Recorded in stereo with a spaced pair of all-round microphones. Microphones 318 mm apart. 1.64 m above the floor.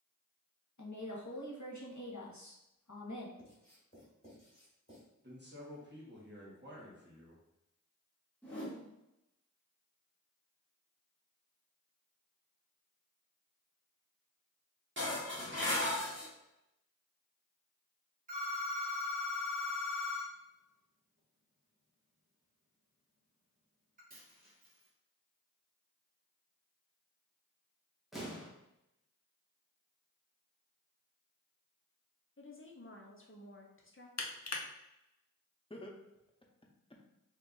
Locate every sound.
0.8 s a woman speaking: 60° left (ahead or behind), 1.0 m
3.4 s writing: 35° left (ahead or behind), 1.6 m
5.2 s a man speaking: 35° right (ahead or behind), 1.2 m
8.4 s a whoosh: 5° left (ahead or behind), 1.2 m
15.0 s dishes clattering: 35° right (ahead or behind), 1.0 m
18.3 s a phone ringing: 25° right (ahead or behind), 1.7 m
24.1 s a dropped coin: 30° right (ahead or behind), 1.7 m
28.1 s an explosion: centre (ahead or behind), 0.9 m
32.4 s a woman speaking: 40° left (ahead or behind), 0.7 m
34.2 s crushing: 55° left (ahead or behind), 0.5 m
35.7 s laughter: 15° left (ahead or behind), 0.6 m